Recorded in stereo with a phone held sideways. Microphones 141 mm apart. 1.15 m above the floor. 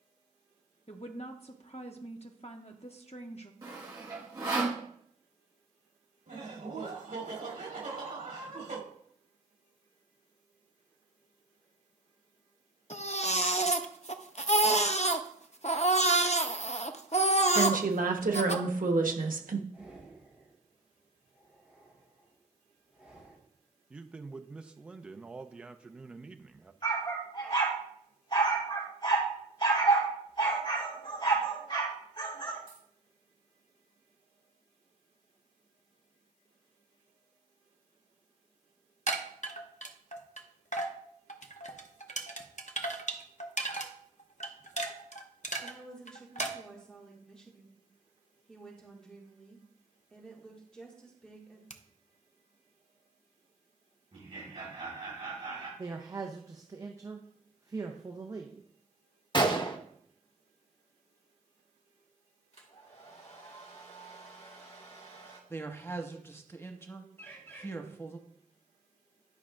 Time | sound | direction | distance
0.9 | a woman speaking | 50° left (ahead or behind) | 0.5 m
3.6 | sawing | 30° right (ahead or behind) | 1.6 m
6.3 | laughter | 85° right | 3 m
12.9 | a baby crying | 50° left (ahead or behind) | 0.5 m
17.6 | a woman speaking | 75° right (ahead or behind) | 1.1 m
19.7 | breathing | 10° right (ahead or behind) | 4 m
23.9 | a man speaking | 10° right (ahead or behind) | 0.5 m
26.8 | a dog barking | 30° left (ahead or behind) | 2.5 m
32.7 | a dropped coin | 45° right (ahead or behind) | 3.5 m
39.1 | a chime | 60° left (ahead or behind) | 0.8 m
45.6 | a woman speaking | 5° left (ahead or behind) | 2.0 m
51.7 | a finger snap | 50° left (ahead or behind) | 0.6 m
54.1 | laughter | 45° right (ahead or behind) | 4 m
55.8 | a man speaking | 25° right (ahead or behind) | 0.6 m
59.3 | a gunshot | 35° left (ahead or behind) | 0.7 m
62.5 | a hair dryer | 45° left (ahead or behind) | 1.6 m
65.5 | a man speaking | 20° left (ahead or behind) | 0.9 m
67.2 | a bird | 15° left (ahead or behind) | 1.8 m